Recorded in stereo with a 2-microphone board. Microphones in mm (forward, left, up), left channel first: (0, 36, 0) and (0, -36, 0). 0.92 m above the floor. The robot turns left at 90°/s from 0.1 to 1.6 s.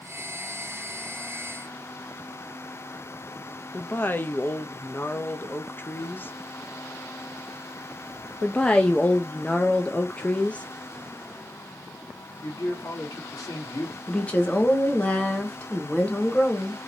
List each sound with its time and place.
3.7 s a woman speaking: 30° left (ahead or behind), 0.7 m
8.4 s a woman speaking: 15° left (ahead or behind), 0.5 m
12.4 s a man speaking: 60° left (ahead or behind), 2 m
14.1 s a woman speaking: 20° left (ahead or behind), 1.0 m